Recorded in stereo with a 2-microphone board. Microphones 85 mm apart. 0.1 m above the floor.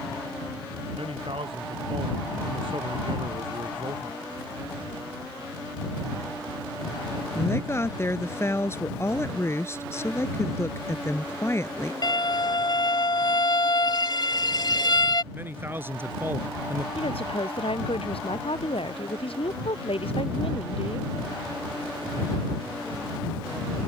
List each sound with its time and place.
0.9 s a man speaking: 75° right (ahead or behind); by 4.2 s 65° right (ahead or behind)
7.3 s a woman speaking: 30° left (ahead or behind)
12.0 s a violin: 55° left (ahead or behind)
15.3 s a man speaking: 25° right (ahead or behind)
16.9 s a woman speaking: 80° left